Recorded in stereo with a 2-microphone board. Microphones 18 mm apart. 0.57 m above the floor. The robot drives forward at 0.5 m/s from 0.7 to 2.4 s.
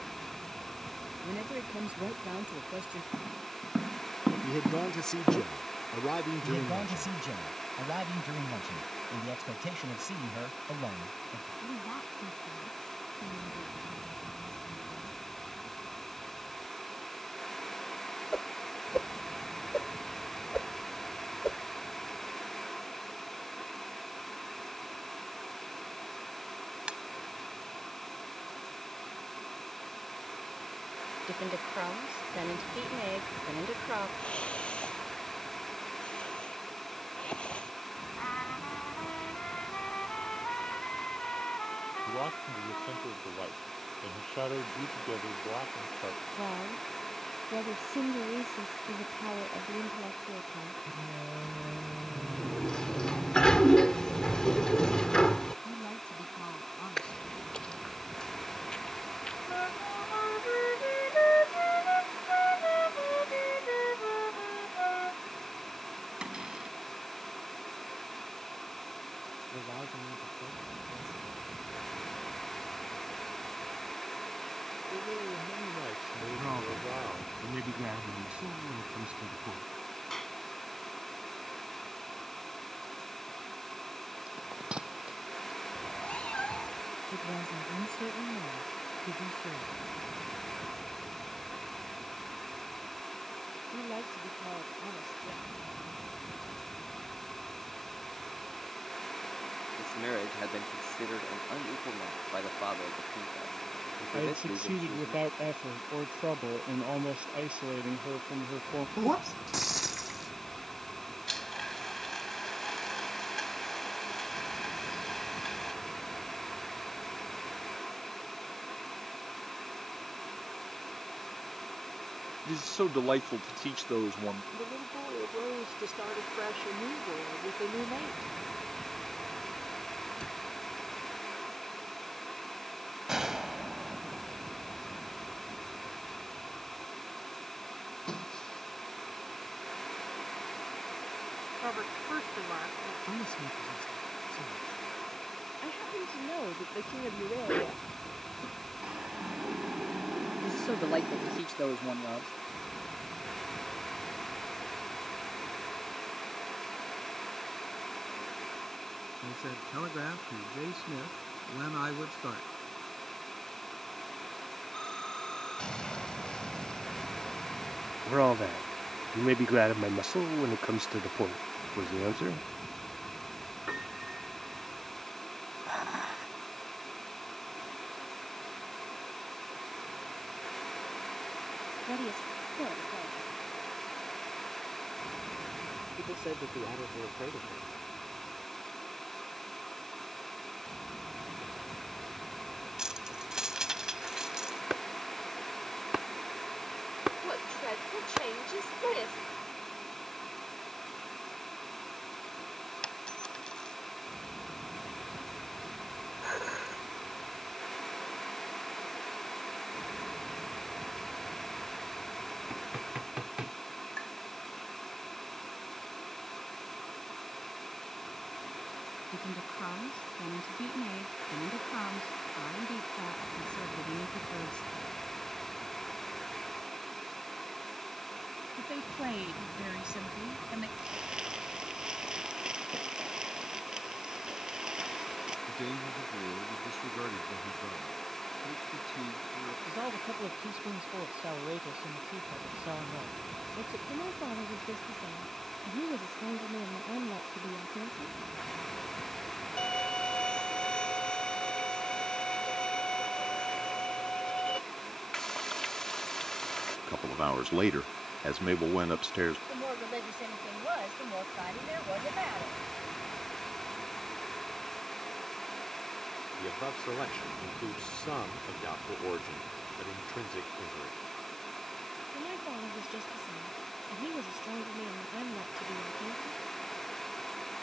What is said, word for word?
Whenever it comes right down to a question. We had gone to see Jenny, arriving we during had gone luncheon. to see Jenny, arriving during luncheon, in the expectation of seeing her alone. What is that, dip into crumbs, then into beaten egg, then into crumbs. He walked into the center of the light, and his shadow drew together black and sharp. Well, whether synderesis is a power of the intellectual type. You like to be called honest. Those eyes are made to think. For there were many nights made for a vow. You may be glad of my muscle when it comes to the point. It was an uncertain month, to be sure. You like to be called Honest Jack. This marriage had been considered an unequal match by the father of the princess, and for I this reason I had succeeded without effort or trouble in almost isolating her from her former... Whoops! It is so delightful to teach those one. The little boy arose to start afresh a new world with a new mate. Robert's first remark was, I miss my possessed wife so much. I happen to know that the king of Euralia... It is so delightful to teach those one loves. They said, telegraph to J. Smith when I would start. For all that, you may be glad of my muscle when it comes to the point, was the answer. Ready as good it was. People said that the Adders were afraid of her. What dreadful change is this? Dip into crumbs, then into beaten egg, then into crumbs, fry in deep fat, and serve the winning pickers. But they played very simply, and they... The dangers of war were disregarded by his valor. His fatigues were... Dissolve a couple of teaspoons full of saleratus in a teacup of sour milk. What's it? For my father was just the same, and he was a stronger man than I'm like to be, I fancy. A couple of hours later, as Mabel went upstairs, the more religious anything was, the more fighting there was about it. The above selection includes some of doubtful origin, but intrinsic interest. For my father was just the same, and he was a stronger man than I'm like to be, I fancy.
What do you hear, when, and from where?
1.2 s a man speaking: 75° right (ahead or behind)
3.1 s footsteps: centre (ahead or behind); by 5.4 s 15° right (ahead or behind)
4.4 s a man speaking: 30° left (ahead or behind)
6.4 s a man speaking: 15° right (ahead or behind)
11.6 s a woman speaking: 50° left (ahead or behind)
18.3 s a whoosh: 40° left (ahead or behind)
26.9 s a ringtone: 90° right
31.3 s a woman speaking: 60° right (ahead or behind)
34.2 s a whoosh: 80° left
38.2 s a trumpet: 80° left
42.1 s a man speaking: 25° left (ahead or behind)
46.4 s a woman speaking: 5° right (ahead or behind)
50.9 s singing: 30° left (ahead or behind)
52.4 s a sliding door: 40° left (ahead or behind)
55.6 s a woman speaking: 80° left
57.0 s footsteps: 20° left (ahead or behind); by 59.4 s 40° left (ahead or behind)
59.5 s a flute: 65° left (ahead or behind)
66.2 s a cupboard door: 50° right (ahead or behind)
69.5 s a man speaking: 15° right (ahead or behind)
74.9 s a man speaking: 25° right (ahead or behind)
76.3 s a man speaking: 60° right (ahead or behind)
80.1 s a clap: 20° left (ahead or behind)
84.3 s a bell: 65° right (ahead or behind)
85.8 s a cat meowing: 85° left
87.1 s a woman speaking: 40° left (ahead or behind)
93.7 s a woman speaking: 5° left (ahead or behind)
99.8 s a man speaking: 25° left (ahead or behind)
104.1 s a man speaking: 80° right
109.0 s breaking glass: 5° right (ahead or behind)
111.3 s a blender: 15° left (ahead or behind)
122.5 s a man speaking: 15° right (ahead or behind)
124.5 s a woman speaking: 35° right (ahead or behind)
130.2 s a cupboard door: 50° left (ahead or behind)
133.1 s a gunshot: 25° right (ahead or behind)
138.1 s breaking glass: 30° left (ahead or behind)
141.6 s a woman speaking: 55° right (ahead or behind)
143.1 s a man speaking: 60° left (ahead or behind)
145.6 s a woman speaking: 65° left (ahead or behind)
147.5 s a dog barking: 75° left (ahead or behind)
148.8 s a siren: 65° right (ahead or behind); by 151.4 s 75° right (ahead or behind)
150.4 s a man speaking: 25° left (ahead or behind)
159.2 s a man speaking: 20° right (ahead or behind)
164.7 s an explosion: 50° left (ahead or behind)
168.1 s a man speaking: 25° right (ahead or behind)
173.7 s a piano: 65° right (ahead or behind)
175.7 s dishes clattering: 20° right (ahead or behind)
181.9 s a woman speaking: 30° left (ahead or behind)
186.0 s a man speaking: 55° right (ahead or behind)
192.8 s keys jangling: 35° right (ahead or behind)
194.7 s chopping: 30° right (ahead or behind)
197.2 s a woman speaking: 40° left (ahead or behind)
202.8 s a dropped coin: 45° left (ahead or behind)
206.2 s dishes clattering: 20° right (ahead or behind)
212.5 s knocking: 45° right (ahead or behind)
214.0 s tapping: 85° left
219.1 s a woman speaking: 60° left (ahead or behind)
228.6 s a woman speaking: 45° right (ahead or behind)
230.8 s crumpling: 45° right (ahead or behind)
235.5 s a man speaking: 5° right (ahead or behind)
239.7 s a man speaking: 75° right (ahead or behind)
243.9 s a woman speaking: 10° left (ahead or behind)
249.6 s a violin: 55° left (ahead or behind)
255.1 s frying: 30° left (ahead or behind)
256.9 s a man speaking: 35° right (ahead or behind)
259.5 s a woman speaking: 60° right (ahead or behind)
266.4 s a man speaking: 45° left (ahead or behind)
272.1 s a woman speaking: 30° right (ahead or behind)